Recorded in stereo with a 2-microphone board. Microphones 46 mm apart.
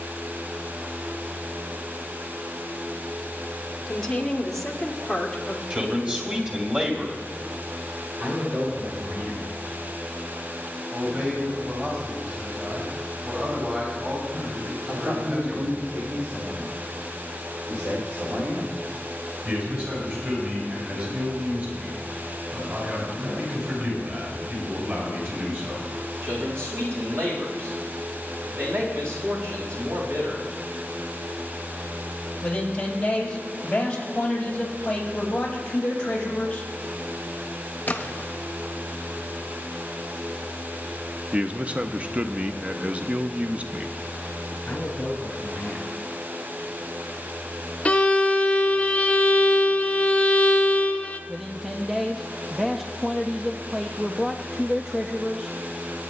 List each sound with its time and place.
3.9 s a woman speaking: 15° left (ahead or behind), 2.0 m
5.7 s a man speaking: 30° right (ahead or behind), 2.5 m
8.2 s a man speaking: 60° right (ahead or behind), 5.5 m
10.9 s a man speaking: 40° right (ahead or behind), 5.5 m
14.9 s a man speaking: 65° right (ahead or behind), 2.5 m
19.4 s a man speaking: 45° right (ahead or behind), 6 m
26.2 s a man speaking: 70° right (ahead or behind), 5.5 m
32.4 s a man speaking: 20° left (ahead or behind), 4.5 m
37.9 s a splash: 35° left (ahead or behind), 0.9 m
41.3 s a man speaking: 30° right (ahead or behind), 0.5 m
44.7 s a man speaking: 35° left (ahead or behind), 3.5 m
47.9 s a violin: 30° left (ahead or behind), 0.7 m
51.3 s a man speaking: 10° right (ahead or behind), 0.6 m